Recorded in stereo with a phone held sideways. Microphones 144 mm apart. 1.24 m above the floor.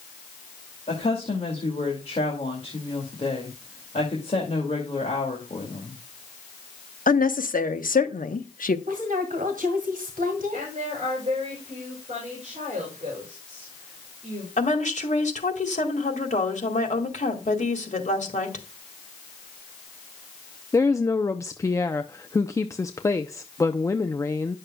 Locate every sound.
0.9 s a woman speaking: 45° left (ahead or behind), 2 m
7.1 s a woman speaking: 75° left (ahead or behind), 1.0 m
8.9 s a woman speaking: 75° right (ahead or behind), 1.8 m
10.5 s a woman speaking: 50° right (ahead or behind), 5.5 m
14.6 s a woman speaking: 55° left (ahead or behind), 1.9 m
20.7 s a woman speaking: 20° left (ahead or behind), 0.6 m